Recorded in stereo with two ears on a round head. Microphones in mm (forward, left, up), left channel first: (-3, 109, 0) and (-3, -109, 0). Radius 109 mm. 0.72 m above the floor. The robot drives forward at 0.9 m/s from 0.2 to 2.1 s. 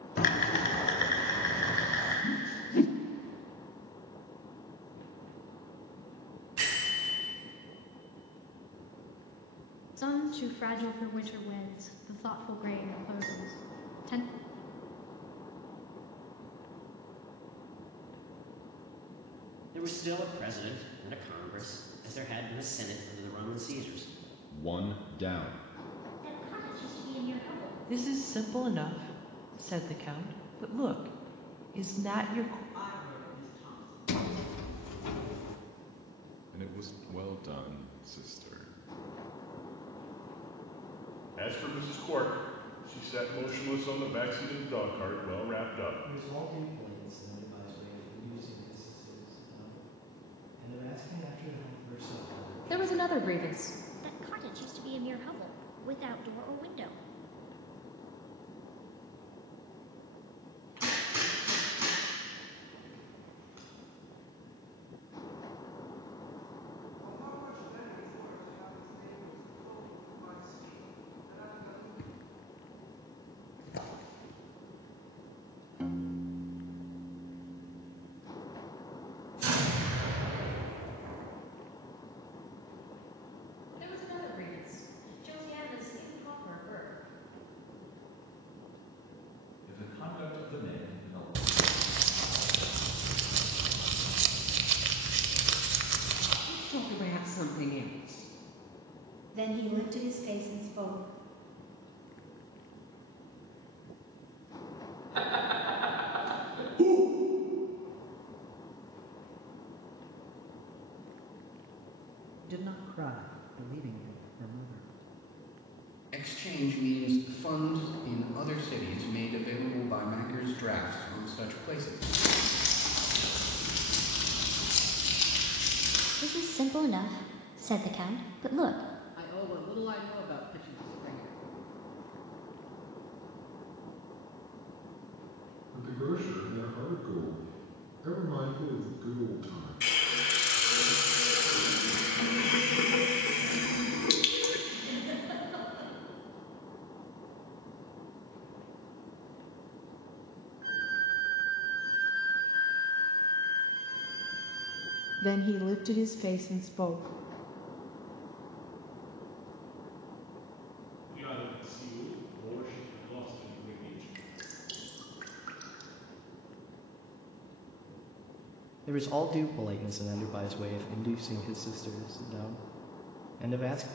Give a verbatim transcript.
Some too fragile for winter winds, the thoughtful grain opposes. Ten There was still a president and a Congress, as there had been a Senate under the Roman Caesars. One down. That cottage used to be in your home. This is simple enough, said the Count. But look, is not your... And it was well done, sister. As for Missus Quark, she sat motionless on the backseat of the dog cart, well wrapped up. There's multiple points in the advisory for using businesses, um, and they're asking after the home for herself. There was another grievance. That cottage used to be a mere hovel, without door or window. Something else. Then he lifted his face and spoke. Did not cry, believing in her mother. Exchange means funds in other cities made available by Macker's drafts on such places. This is simple enough, said the Count, but look. I owe what little I know about pitching to Springer. But the grocer had a heart of gold, ever mindful of the good old times. Then he lifted his face and spoke. We either concealed or she had lost in wreckage. There was all due politeness in Enderby's way of inducing his sisters to sit down, and of asking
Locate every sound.
0.2 s typing on a keyboard: 35° left (ahead or behind), 0.9 m; by 2.1 s 10° left (ahead or behind), 2.5 m
2.2 s a whoosh: 35° left (ahead or behind), 0.8 m
6.6 s a bell: 75° right (ahead or behind), 4.5 m
10.0 s a woman speaking: 50° left (ahead or behind), 0.8 m
13.2 s cutlery clinking: 75° right (ahead or behind), 0.6 m
19.7 s a man speaking: 35° right (ahead or behind), 1.4 m
24.5 s a man speaking: 25° left (ahead or behind), 0.6 m
26.2 s a woman speaking: 70° right (ahead or behind), 4.5 m
27.9 s a woman speaking: 5° right (ahead or behind), 0.8 m
32.7 s a woman speaking: 60° left (ahead or behind), 5 m
34.1 s a sliding door: 85° left, 0.7 m
36.5 s a man speaking: 35° right (ahead or behind), 0.8 m
41.4 s a man speaking: 10° left (ahead or behind), 1.5 m
46.0 s a man speaking: 80° right, 5 m
52.7 s a woman speaking: 15° left (ahead or behind), 0.7 m
54.0 s a woman speaking: 50° right (ahead or behind), 0.7 m
60.8 s a gunshot: 10° right (ahead or behind), 3 m
67.0 s a woman speaking: 65° right (ahead or behind), 3 m
72.0 s a thud: 45° left (ahead or behind), 1.7 m
75.8 s a piano: 5° right (ahead or behind), 0.7 m
79.4 s an explosion: 80° right, 2 m
83.8 s a woman speaking: 35° left (ahead or behind), 3.5 m
89.7 s a man speaking: 35° left (ahead or behind), 4 m
91.3 s crumpling: 50° right (ahead or behind), 0.8 m
96.5 s a man speaking: 40° left (ahead or behind), 0.8 m
99.3 s a woman speaking: 30° right (ahead or behind), 1.8 m
105.2 s laughter: 75° right (ahead or behind), 1.9 m
106.8 s a shout: 30° right (ahead or behind), 0.6 m
112.4 s a man speaking: 40° right (ahead or behind), 0.7 m
116.1 s a man speaking: 35° left (ahead or behind), 1.5 m
122.0 s crumpling: 50° left (ahead or behind), 1.7 m
126.2 s a woman speaking: 15° right (ahead or behind), 0.7 m
129.2 s a man speaking: 50° left (ahead or behind), 0.9 m
135.7 s a man speaking: 85° right, 6.5 m
139.8 s a hiss: 80° left, 1.1 m
144.7 s a giggle: 60° right (ahead or behind), 2.5 m
150.6 s a flute: 15° right (ahead or behind), 0.9 m
155.2 s a woman speaking: 20° left (ahead or behind), 0.5 m
161.1 s a man speaking: 60° left (ahead or behind), 6 m
164.2 s dripping: 35° right (ahead or behind), 1.2 m
168.9 s a man speaking: centre (ahead or behind), 0.7 m